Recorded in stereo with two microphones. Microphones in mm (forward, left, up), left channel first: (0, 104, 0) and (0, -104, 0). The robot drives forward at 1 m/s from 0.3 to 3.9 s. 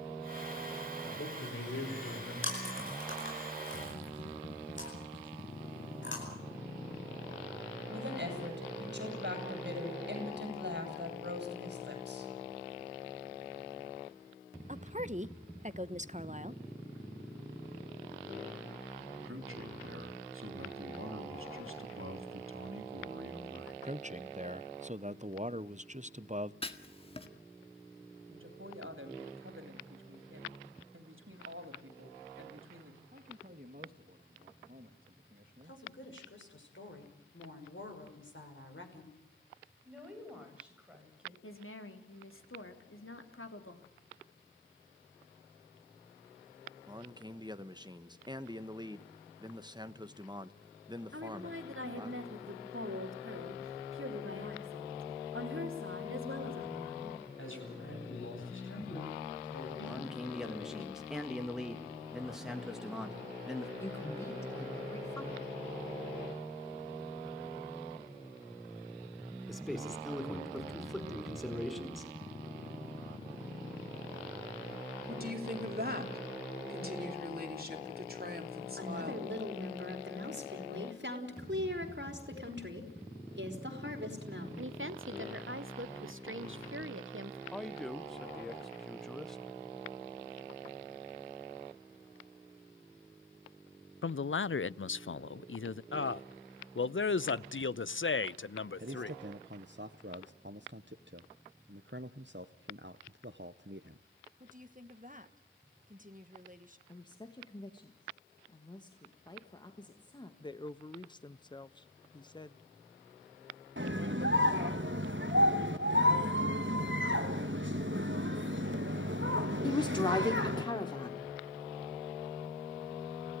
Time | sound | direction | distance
1.0 | a man speaking | 75° left (ahead or behind) | 5.5 m
2.4 | chewing | 70° left (ahead or behind) | 9.5 m
7.9 | a woman speaking | 55° right (ahead or behind) | 8 m
14.7 | a woman speaking | 35° right (ahead or behind) | 0.8 m
19.2 | a man speaking | 85° right | 3.5 m
23.8 | a man speaking | 35° right (ahead or behind) | 0.7 m
26.6 | writing | 25° left (ahead or behind) | 1.8 m
28.3 | a woman speaking | 80° right | 3 m
33.1 | a man speaking | 45° right (ahead or behind) | 1.7 m
35.6 | a woman speaking | 65° left (ahead or behind) | 6.5 m
39.9 | a woman speaking | 5° right (ahead or behind) | 9 m
41.4 | a woman speaking | 80° left | 3 m
46.9 | a man speaking | 20° right (ahead or behind) | 1.2 m
51.1 | a woman speaking | 70° right (ahead or behind) | 3 m
57.4 | a man speaking | 75° left (ahead or behind) | 9.5 m
59.8 | a man speaking | 5° right (ahead or behind) | 2.5 m
63.8 | a woman speaking | 15° left (ahead or behind) | 6 m
69.5 | a man speaking | centre (ahead or behind) | 4.5 m
75.1 | a woman speaking | 50° right (ahead or behind) | 3.5 m
78.8 | a woman speaking | 60° right (ahead or behind) | 5 m
84.6 | a woman speaking | 75° right (ahead or behind) | 1.0 m
87.5 | a man speaking | centre (ahead or behind) | 0.8 m
94.0 | a man speaking | 70° left (ahead or behind) | 0.5 m
95.9 | a man speaking | 70° left (ahead or behind) | 0.7 m
98.8 | a man speaking | 60° right (ahead or behind) | 0.9 m
104.4 | a woman speaking | 40° right (ahead or behind) | 1.4 m
106.9 | a woman speaking | 20° left (ahead or behind) | 1.8 m
110.4 | a woman speaking | 20° left (ahead or behind) | 0.7 m
113.8 | a scream | 65° right (ahead or behind) | 1.3 m
119.6 | a woman speaking | 20° left (ahead or behind) | 3.5 m